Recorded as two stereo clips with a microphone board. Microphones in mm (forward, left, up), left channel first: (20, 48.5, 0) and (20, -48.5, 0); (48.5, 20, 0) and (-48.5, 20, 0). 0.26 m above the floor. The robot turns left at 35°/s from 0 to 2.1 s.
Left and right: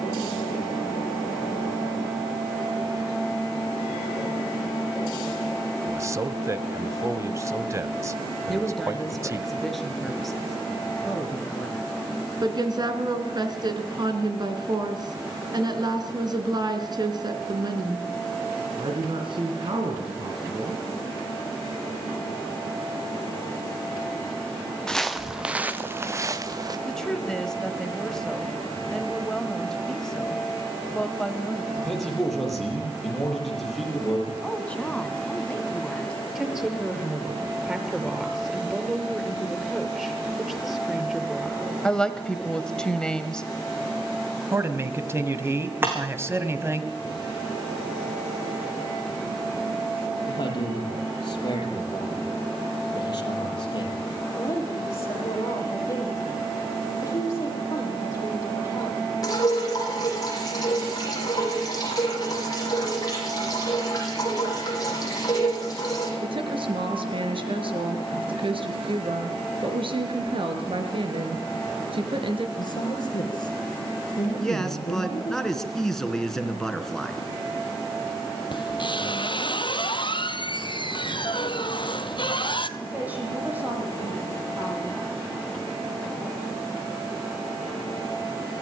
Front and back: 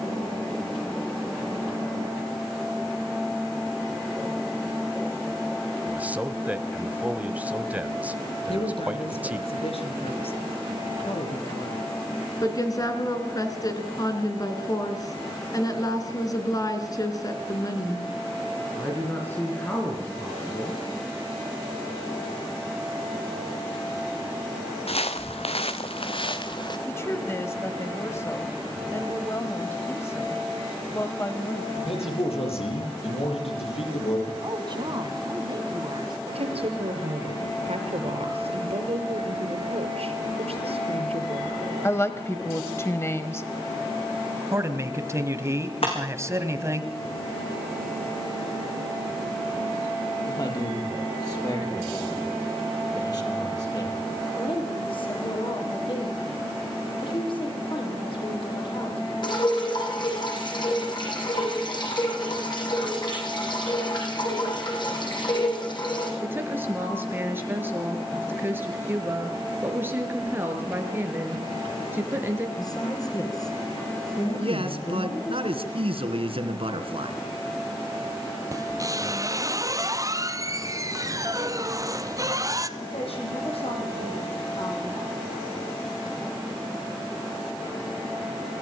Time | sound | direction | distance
5.9 | a man speaking | 120° right | 1.1 m
8.5 | a woman speaking | straight ahead | 3.5 m
12.4 | a woman speaking | 50° right | 3.5 m
18.8 | a man speaking | 70° right | 4 m
24.9 | footsteps | 5° left | 2.0 m
26.9 | a woman speaking | 15° left | 1.4 m
31.8 | a man speaking | straight ahead | 7 m
34.4 | a woman speaking | 165° left | 2.5 m
36.4 | a woman speaking | 175° right | 5.5 m
41.8 | a woman speaking | 20° left | 1.1 m
44.5 | a man speaking | 140° right | 2 m
45.8 | breaking glass | 25° right | 6.5 m
50.3 | a man speaking | 45° left | 7 m
54.4 | a woman speaking | 35° left | 8.5 m
59.2 | dripping | 40° left | 7.5 m
66.2 | a woman speaking | 115° right | 4 m
72.6 | a woman speaking | 50° left | 5.5 m
74.4 | a man speaking | 175° left | 3 m
78.5 | a squeak | 125° left | 1.0 m
82.8 | a woman speaking | 15° right | 9.5 m